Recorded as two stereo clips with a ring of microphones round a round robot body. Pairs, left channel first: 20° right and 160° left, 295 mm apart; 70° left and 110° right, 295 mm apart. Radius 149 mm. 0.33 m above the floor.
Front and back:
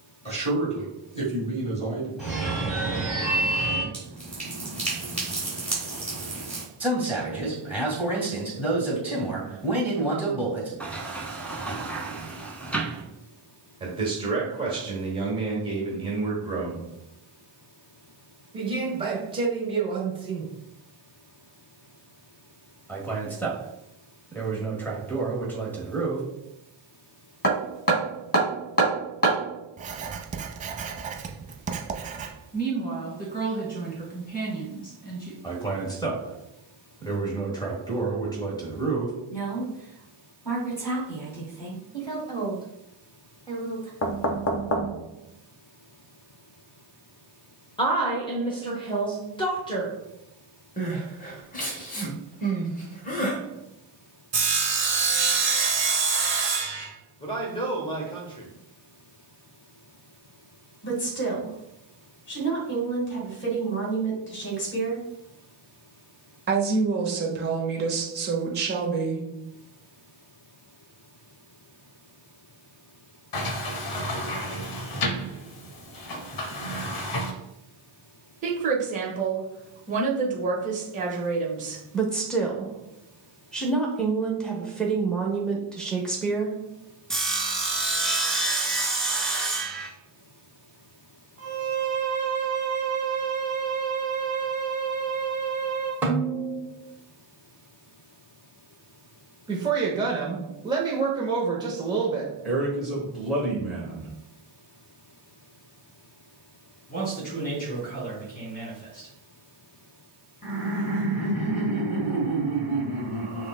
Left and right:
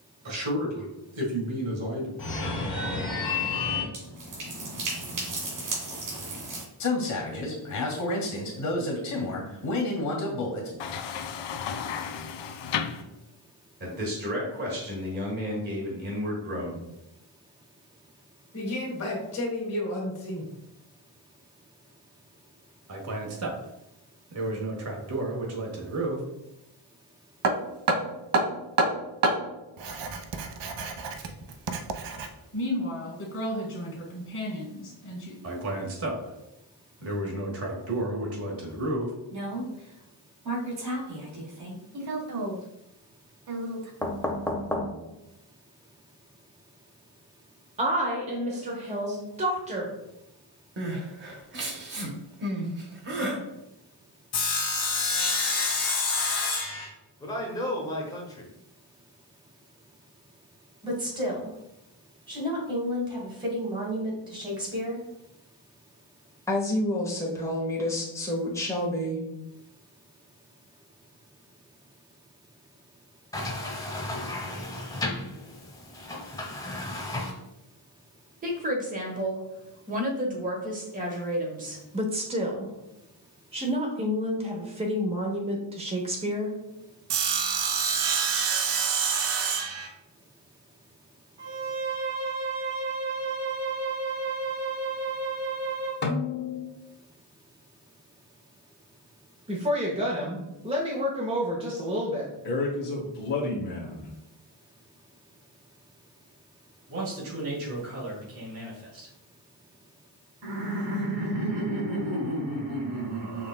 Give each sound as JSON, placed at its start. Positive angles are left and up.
{"t": 0.2, "sound": "a man speaking", "azimuth_deg": -90, "distance_m": 2.0}
{"t": 2.2, "sound": "a phone ringing", "azimuth_deg": 70, "distance_m": 1.7}
{"t": 3.9, "sound": "dripping", "azimuth_deg": -110, "distance_m": 2.5}
{"t": 6.8, "sound": "a man speaking", "azimuth_deg": 75, "distance_m": 2.0}
{"t": 10.8, "sound": "a sliding door", "azimuth_deg": 65, "distance_m": 0.5}
{"t": 13.8, "sound": "a man speaking", "azimuth_deg": -140, "distance_m": 1.5}
{"t": 18.5, "sound": "a man speaking", "azimuth_deg": 90, "distance_m": 1.8}
{"t": 22.9, "sound": "a man speaking", "azimuth_deg": -105, "distance_m": 1.2}
{"t": 27.4, "sound": "hammering", "azimuth_deg": -80, "distance_m": 2.5}
{"t": 29.8, "sound": "writing", "azimuth_deg": -135, "distance_m": 0.6}
{"t": 32.5, "sound": "a woman speaking", "azimuth_deg": 45, "distance_m": 1.6}
{"t": 35.4, "sound": "a man speaking", "azimuth_deg": -95, "distance_m": 1.3}
{"t": 39.3, "sound": "a woman speaking", "azimuth_deg": -105, "distance_m": 2.5}
{"t": 41.9, "sound": "a woman speaking", "azimuth_deg": -95, "distance_m": 1.5}
{"t": 44.0, "sound": "knocking", "azimuth_deg": -15, "distance_m": 0.7}
{"t": 47.8, "sound": "a woman speaking", "azimuth_deg": -75, "distance_m": 0.9}
{"t": 50.8, "sound": "crying", "azimuth_deg": -75, "distance_m": 1.0}
{"t": 54.3, "sound": "sawing", "azimuth_deg": 105, "distance_m": 2.0}
{"t": 57.2, "sound": "a man speaking", "azimuth_deg": 15, "distance_m": 1.0}
{"t": 60.8, "sound": "a woman speaking", "azimuth_deg": -45, "distance_m": 1.4}
{"t": 66.5, "sound": "a woman speaking", "azimuth_deg": 140, "distance_m": 1.0}
{"t": 73.3, "sound": "a sliding door", "azimuth_deg": -10, "distance_m": 0.7}
{"t": 78.4, "sound": "a woman speaking", "azimuth_deg": -155, "distance_m": 1.1}
{"t": 81.9, "sound": "a woman speaking", "azimuth_deg": -105, "distance_m": 0.9}
{"t": 87.1, "sound": "sawing", "azimuth_deg": -110, "distance_m": 0.7}
{"t": 91.4, "sound": "a violin", "azimuth_deg": -115, "distance_m": 2.5}
{"t": 96.0, "sound": "a snare drum", "azimuth_deg": 80, "distance_m": 1.3}
{"t": 99.5, "sound": "a woman speaking", "azimuth_deg": -150, "distance_m": 0.9}
{"t": 102.5, "sound": "a man speaking", "azimuth_deg": 70, "distance_m": 0.9}
{"t": 106.9, "sound": "a man speaking", "azimuth_deg": -80, "distance_m": 2.5}
{"t": 110.4, "sound": "laughter", "azimuth_deg": -85, "distance_m": 2.0}